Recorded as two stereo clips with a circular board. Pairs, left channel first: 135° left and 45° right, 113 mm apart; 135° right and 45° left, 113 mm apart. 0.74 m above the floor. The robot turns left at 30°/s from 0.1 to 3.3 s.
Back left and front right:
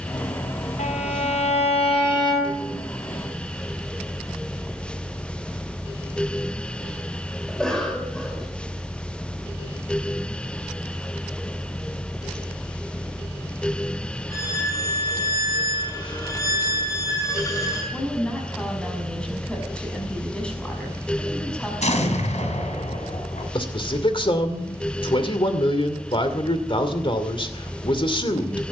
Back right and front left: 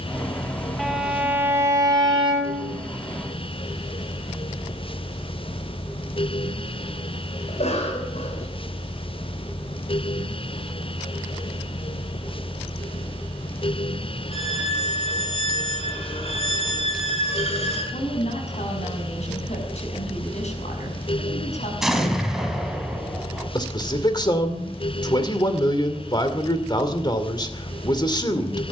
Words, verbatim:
When you're not telling them the age you put to empty the dishwater, what do you tell them? A specific sum, twenty-one million five hundred thousand dollars, was assumed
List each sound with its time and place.
0.8 s a violin: 140° left, 5.5 m; by 2.7 s 80° left, 5.5 m
7.5 s a cough: 140° right, 3.5 m
14.3 s a violin: 165° right, 6 m
17.9 s a woman speaking: 145° right, 6 m
21.8 s an explosion: 130° left, 3 m
23.6 s a man speaking: 175° left, 2.5 m